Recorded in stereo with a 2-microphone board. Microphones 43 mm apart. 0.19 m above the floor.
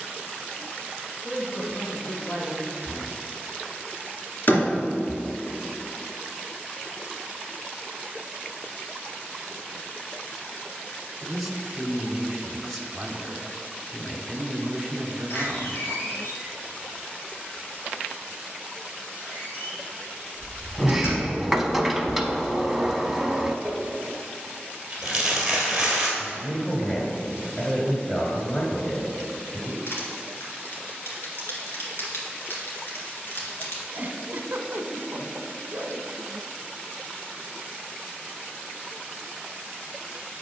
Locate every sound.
1.2 s a man speaking: 40° left (ahead or behind), 2.5 m
2.9 s knocking: 5° left (ahead or behind), 2 m
4.5 s a door slam: 45° left (ahead or behind), 2.5 m
11.2 s a man speaking: 5° right (ahead or behind), 1.0 m
15.3 s a door slam: 65° left (ahead or behind), 2.5 m
20.8 s a sliding door: 5° right (ahead or behind), 0.6 m
23.6 s crumpling: 10° right (ahead or behind), 2 m
26.2 s a man speaking: 25° left (ahead or behind), 2.5 m
29.9 s crushing: 60° left (ahead or behind), 2 m
33.9 s a giggle: 40° right (ahead or behind), 0.7 m